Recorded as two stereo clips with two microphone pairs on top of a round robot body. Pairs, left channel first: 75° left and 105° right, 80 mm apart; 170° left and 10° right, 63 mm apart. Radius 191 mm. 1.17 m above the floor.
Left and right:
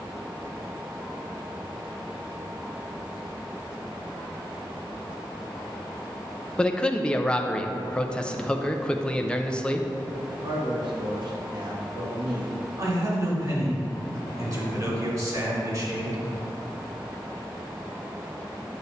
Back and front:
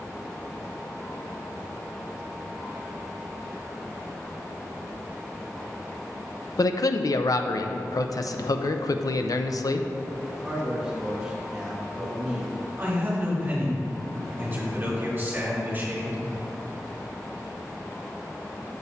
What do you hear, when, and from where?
6.6 s a man speaking: 155° left, 0.6 m
10.4 s a man speaking: 85° right, 1.8 m
12.8 s a man speaking: 70° right, 2.5 m